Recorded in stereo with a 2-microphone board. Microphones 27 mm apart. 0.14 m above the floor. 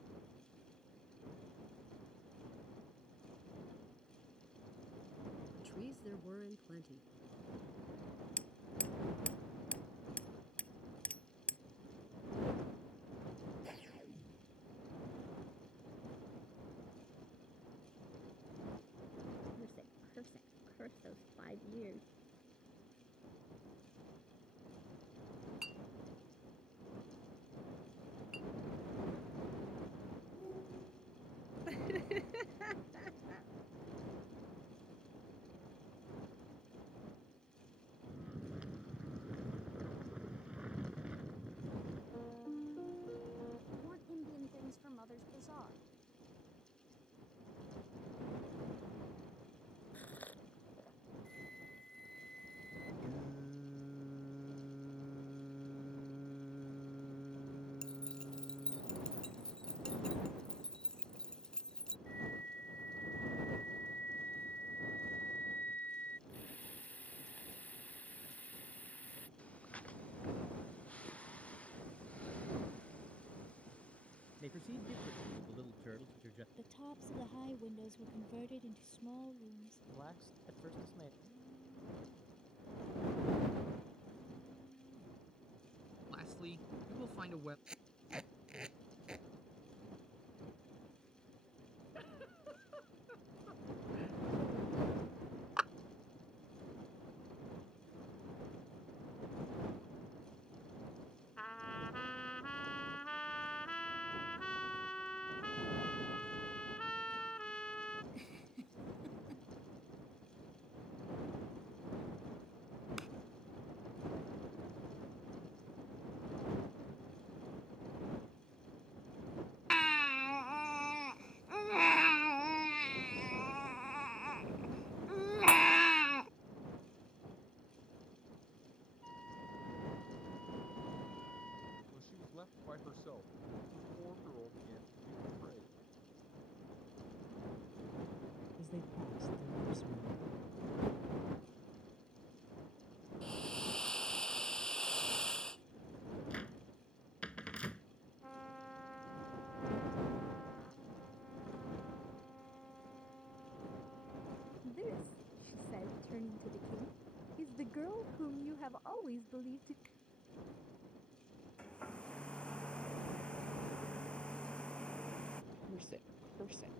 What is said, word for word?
Trees there were in plenty. Curse it, curse it, curse those five years. For Mother's Bazaar. They proceed differently with the little turtles which are just... The tops of the high windows were converted into small rooms. Blacks at first dismayed. Lastly, we will find a web... Left by herself, the poor girl began to be afraid. As they passed, their lips moved. This, she said, turning to the king, is the girl whom you have always believed to... Curse it, curse it,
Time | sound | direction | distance
5.5 | a woman speaking | 5° left (ahead or behind) | ?
8.4 | hammering | 65° left (ahead or behind) | ?
13.6 | a whoosh | 10° right (ahead or behind) | ?
19.6 | a woman speaking | 50° left (ahead or behind) | ?
25.6 | a clink | 20° right (ahead or behind) | ?
30.4 | a shout | 55° left (ahead or behind) | ?
31.7 | laughter | 25° right (ahead or behind) | ?
38.1 | snoring | 45° right (ahead or behind) | ?
42.1 | a piano | 40° left (ahead or behind) | ?
43.7 | a woman speaking | 15° right (ahead or behind) | ?
49.9 | a gasp | 90° left | ?
51.2 | a flute | 10° left (ahead or behind) | ?
53.0 | singing | 20° left (ahead or behind) | ?
57.8 | keys jangling | 30° left (ahead or behind) | ?
62.1 | a flute | 85° left | ?
66.3 | a running tap | 75° left (ahead or behind) | ?
69.4 | breathing | 60° left (ahead or behind) | ?
74.4 | a man speaking | 20° right (ahead or behind) | ?
76.6 | a woman speaking | 30° left (ahead or behind) | ?
79.9 | a man speaking | 35° left (ahead or behind) | ?
81.2 | a phone buzzing | 65° left (ahead or behind) | ?
86.1 | a man speaking | 20° right (ahead or behind) | ?
87.7 | tape being pulled | 35° right (ahead or behind) | ?
92.0 | a giggle | 25° left (ahead or behind) | ?
95.6 | a clap | 30° right (ahead or behind) | ?
101.4 | a trumpet | 40° left (ahead or behind) | ?
108.1 | a giggle | 10° right (ahead or behind) | ?
113.0 | a clap | 10° right (ahead or behind) | ?
119.7 | a baby crying | 25° left (ahead or behind) | ?
125.5 | a pop | 40° left (ahead or behind) | ?
129.0 | a flute | 35° left (ahead or behind) | ?
131.9 | a man speaking | 50° left (ahead or behind) | ?
138.6 | a woman speaking | 20° left (ahead or behind) | ?
143.2 | a hiss | 25° left (ahead or behind) | ?
146.3 | a cupboard door | 50° left (ahead or behind) | ?
148.2 | a trumpet | 20° left (ahead or behind) | ?
154.6 | a woman speaking | 70° left (ahead or behind) | ?
159.8 | a finger snap | 45° left (ahead or behind) | ?
161.6 | a hair dryer | 45° left (ahead or behind) | ?
165.5 | a woman speaking | 50° right (ahead or behind) | ?